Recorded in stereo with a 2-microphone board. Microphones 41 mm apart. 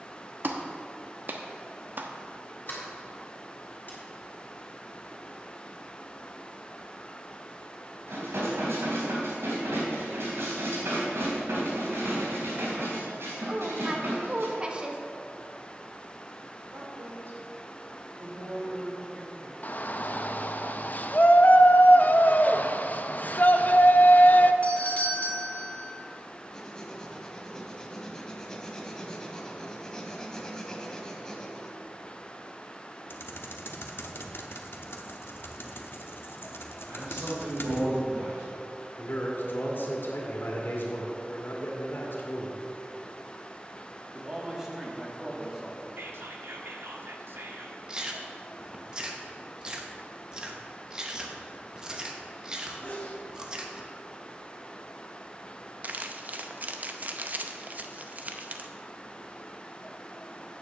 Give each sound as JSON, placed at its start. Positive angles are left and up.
{"t": 0.4, "sound": "a clap", "side_deg": -50, "distance_m": 0.9}
{"t": 2.7, "sound": "a sliding door", "side_deg": 45, "distance_m": 4.0}
{"t": 8.1, "sound": "dishes clattering", "side_deg": -85, "distance_m": 4.0}
{"t": 13.5, "sound": "a woman speaking", "side_deg": -25, "distance_m": 1.3}
{"t": 16.7, "sound": "a woman speaking", "side_deg": -75, "distance_m": 2.5}
{"t": 19.6, "sound": "a shout", "side_deg": 45, "distance_m": 0.6}
{"t": 24.6, "sound": "a doorbell", "side_deg": 35, "distance_m": 1.2}
{"t": 26.5, "sound": "writing", "side_deg": 15, "distance_m": 1.4}
{"t": 33.1, "sound": "typing on a keyboard", "side_deg": 70, "distance_m": 0.9}
{"t": 36.9, "sound": "a man speaking", "side_deg": -45, "distance_m": 3.5}
{"t": 39.0, "sound": "a man speaking", "side_deg": 60, "distance_m": 2.0}
{"t": 44.1, "sound": "a man speaking", "side_deg": -15, "distance_m": 2.0}
{"t": 46.0, "sound": "whispering", "side_deg": -70, "distance_m": 1.5}
{"t": 47.9, "sound": "chewing", "side_deg": -20, "distance_m": 1.0}
{"t": 52.8, "sound": "a sneeze", "side_deg": 30, "distance_m": 1.3}
{"t": 55.8, "sound": "crumpling", "side_deg": -45, "distance_m": 0.7}